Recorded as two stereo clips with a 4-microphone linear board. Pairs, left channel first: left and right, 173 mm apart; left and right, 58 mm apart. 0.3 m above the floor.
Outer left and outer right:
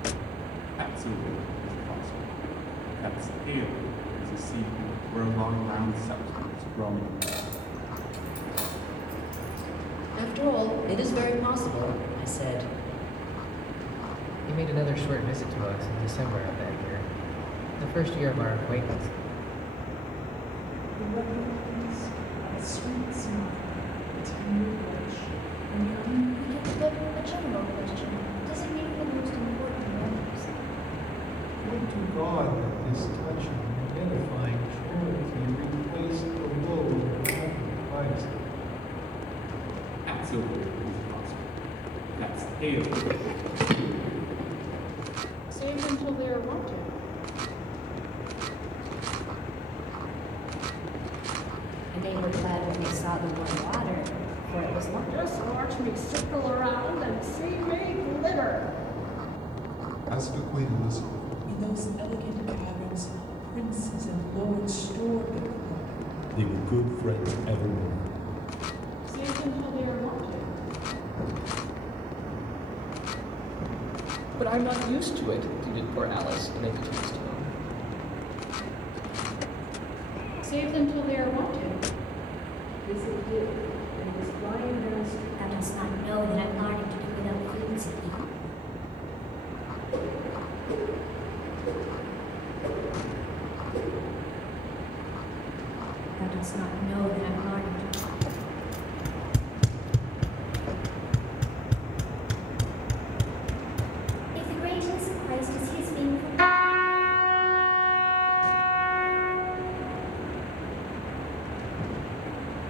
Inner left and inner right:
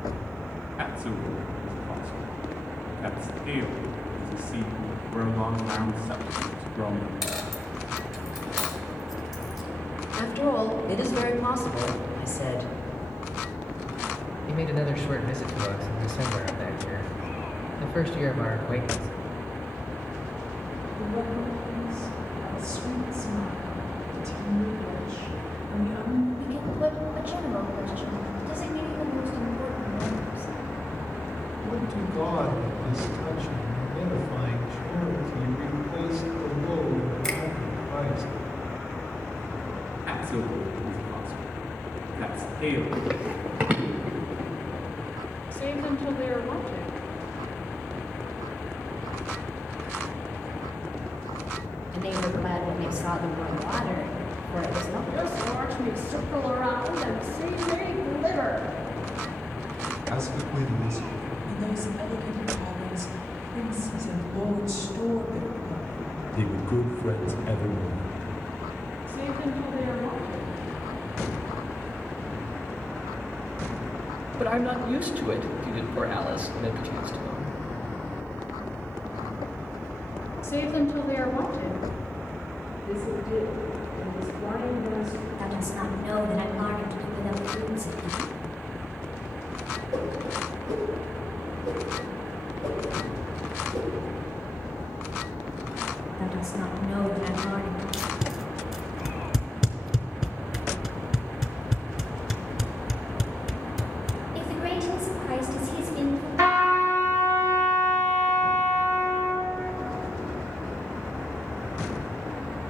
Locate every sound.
0.8 s a man speaking: 20° right (ahead or behind), 1.5 m
7.2 s a dropped coin: 5° right (ahead or behind), 2 m
10.2 s a woman speaking: 30° left (ahead or behind), 1.1 m
14.5 s a man speaking: centre (ahead or behind), 0.9 m
21.0 s a woman speaking: 65° right (ahead or behind), 4 m
26.4 s a woman speaking: 30° right (ahead or behind), 1.4 m
31.6 s a man speaking: 5° right (ahead or behind), 2 m
37.2 s a finger snap: 10° left (ahead or behind), 1.1 m
40.1 s a man speaking: 40° right (ahead or behind), 3 m
42.9 s running footsteps: centre (ahead or behind), 0.7 m; by 44.8 s 50° right (ahead or behind), 3 m
45.5 s a woman speaking: 25° left (ahead or behind), 1.1 m
51.9 s a woman speaking: 20° right (ahead or behind), 2 m
55.1 s a woman speaking: 35° right (ahead or behind), 2.5 m
60.1 s a man speaking: 50° right (ahead or behind), 1.8 m
61.5 s a woman speaking: 55° right (ahead or behind), 2.5 m
66.4 s a man speaking: 35° left (ahead or behind), 1.1 m
69.1 s a woman speaking: 40° right (ahead or behind), 1.7 m
74.4 s a man speaking: 25° right (ahead or behind), 0.9 m
80.4 s a woman speaking: 45° left (ahead or behind), 1.5 m
82.8 s a woman speaking: 5° right (ahead or behind), 2.5 m
85.4 s a woman speaking: 45° right (ahead or behind), 2.5 m
89.9 s a whoosh: 85° right, 3 m
96.2 s a woman speaking: 20° right (ahead or behind), 2.5 m
97.9 s tape being pulled: 5° right (ahead or behind), 0.6 m
104.3 s a woman speaking: 10° right (ahead or behind), 1.4 m
106.4 s a trumpet: 60° right (ahead or behind), 2 m